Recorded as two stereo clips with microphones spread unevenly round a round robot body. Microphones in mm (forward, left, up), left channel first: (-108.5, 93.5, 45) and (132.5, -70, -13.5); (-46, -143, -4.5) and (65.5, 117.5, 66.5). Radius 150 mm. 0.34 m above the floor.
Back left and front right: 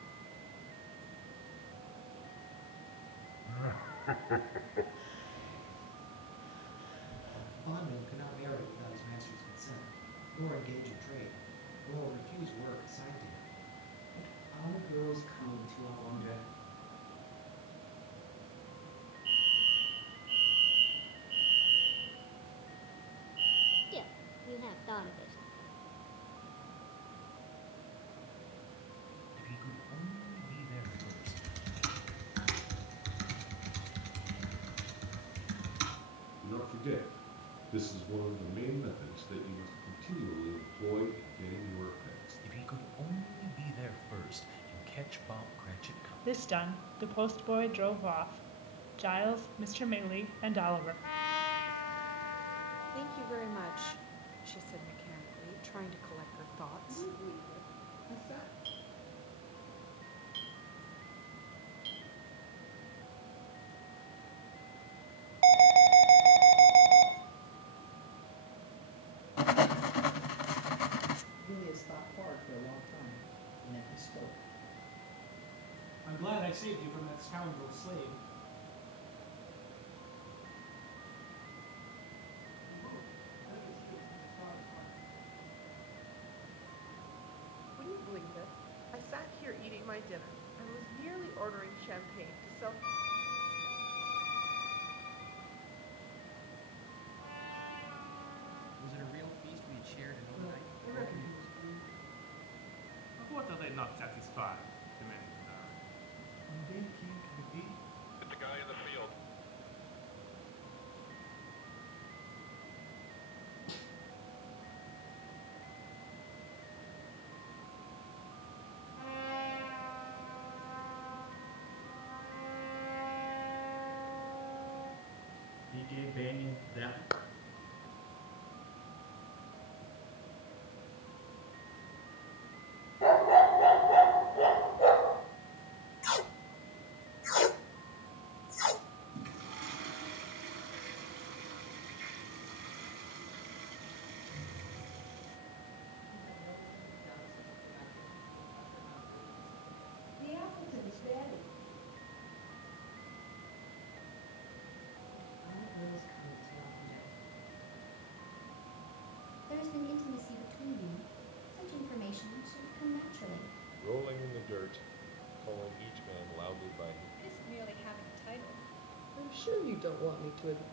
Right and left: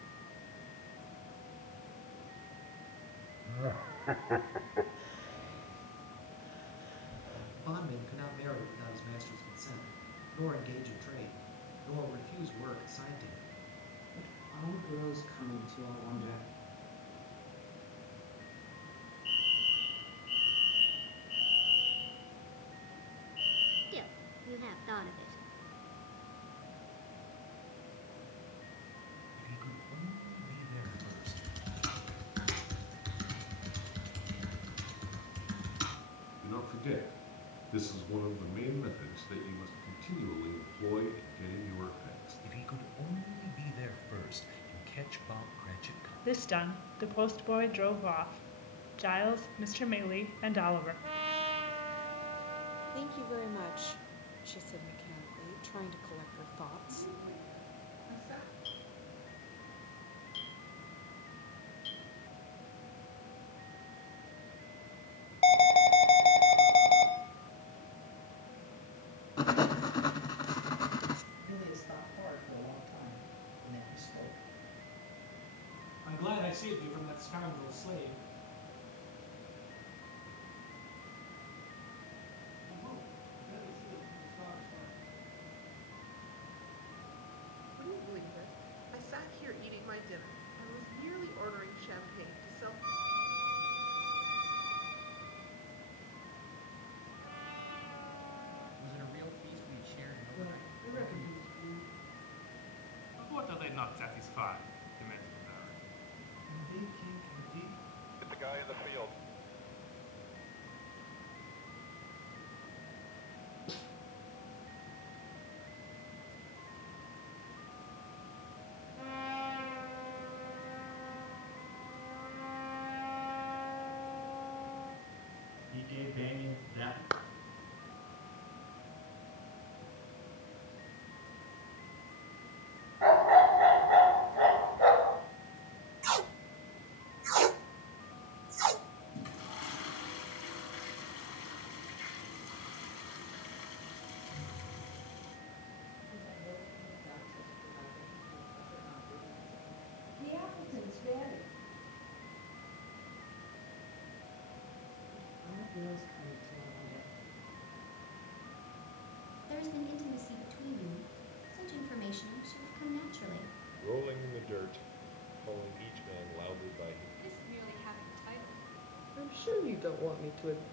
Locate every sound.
3.5 s laughter: 145° left, 1.2 m; by 4.9 s 155° right, 1.0 m
5.0 s whispering: 150° left, 7 m
7.5 s a man speaking: 155° right, 4.5 m
14.2 s a woman speaking: 170° left, 6.5 m
19.2 s a fire alarm: 110° right, 4.5 m
23.9 s a woman speaking: 70° left, 0.9 m
29.4 s a man speaking: 75° left, 2.5 m
30.9 s typing on a keyboard: 10° right, 3 m
36.4 s a man speaking: 105° right, 3.5 m
42.4 s a man speaking: 110° right, 1.9 m
46.2 s a woman speaking: 85° right, 1.3 m
51.0 s a trumpet: 145° left, 0.7 m
52.9 s a woman speaking: 110° right, 1.0 m
56.9 s a woman speaking: 70° left, 5.5 m
58.6 s a clink: 70° right, 4.5 m
65.4 s an alarm: 55° right, 1.8 m
69.4 s writing: 165° left, 0.6 m
71.4 s a man speaking: 80° left, 6 m
76.0 s a man speaking: 115° right, 4 m
82.7 s a man speaking: 145° left, 3.5 m
87.8 s a woman speaking: 30° left, 1.4 m
92.8 s a violin: 145° left, 3 m
97.2 s a trumpet: 105° left, 5.5 m
98.8 s a man speaking: 10° left, 1.9 m
100.4 s a woman speaking: 60° right, 3.5 m
103.2 s a man speaking: 110° right, 2.5 m
106.5 s a man speaking: 55° left, 3.5 m
108.2 s a man speaking: 160° left, 0.9 m
113.7 s a snare drum: 175° left, 3 m
119.0 s a trumpet: 160° left, 7.5 m
125.7 s a man speaking: 95° left, 4.5 m
127.1 s a clap: 100° left, 0.8 m
133.0 s a dog barking: 75° left, 2.5 m
136.0 s tape being pulled: 95° left, 0.6 m
139.2 s a toilet flushing: 85° right, 2 m
146.1 s a woman speaking: 170° left, 6.5 m
150.2 s a woman speaking: 155° left, 3.5 m
155.1 s a woman speaking: 135° left, 5.5 m
159.5 s a woman speaking: 145° right, 2.5 m
163.8 s a man speaking: 5° left, 1.6 m
167.2 s a woman speaking: 75° left, 2 m
169.2 s a woman speaking: 35° right, 1.4 m